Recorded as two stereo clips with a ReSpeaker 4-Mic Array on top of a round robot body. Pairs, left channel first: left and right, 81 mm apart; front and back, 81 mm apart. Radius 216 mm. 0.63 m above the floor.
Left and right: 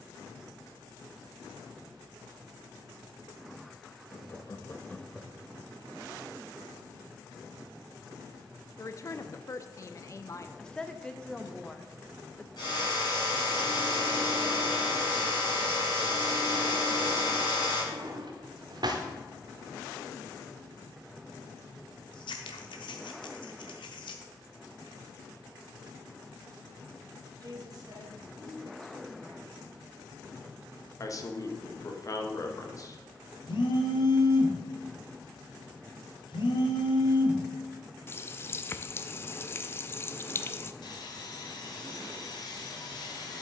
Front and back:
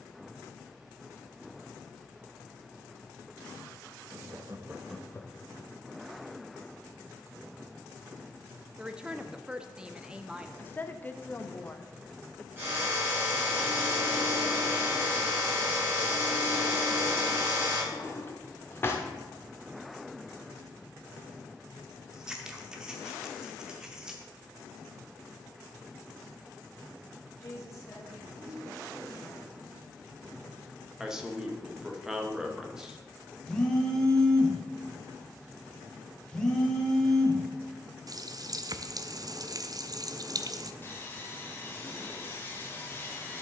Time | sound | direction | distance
4.1 | laughter | 145° left | 1.4 m
8.8 | a woman speaking | 105° left | 0.7 m
10.6 | a woman speaking | 25° left | 1.0 m
12.6 | a drill | 120° left | 4 m
17.9 | a drawer | 60° right | 0.8 m
22.1 | scissors | 100° left | 0.7 m
27.4 | a woman speaking | 50° right | 3 m
31.0 | a man speaking | 100° left | 1.5 m
33.5 | a phone buzzing | 80° left | 1.1 m
38.1 | a running tap | 150° left | 0.6 m
40.8 | sawing | 65° left | 1.6 m